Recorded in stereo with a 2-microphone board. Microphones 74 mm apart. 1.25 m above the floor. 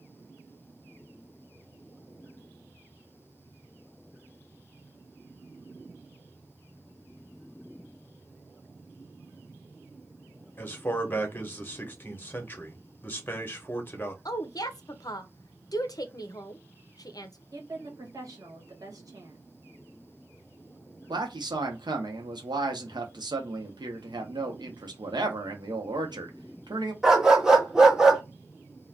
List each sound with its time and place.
10.6 s a man speaking: 25° left (ahead or behind), 0.7 m
14.2 s a woman speaking: 60° left (ahead or behind), 0.5 m
17.5 s a woman speaking: 55° right (ahead or behind), 1.1 m
21.1 s a man speaking: 80° right, 0.7 m
27.0 s a dog barking: 10° right (ahead or behind), 0.6 m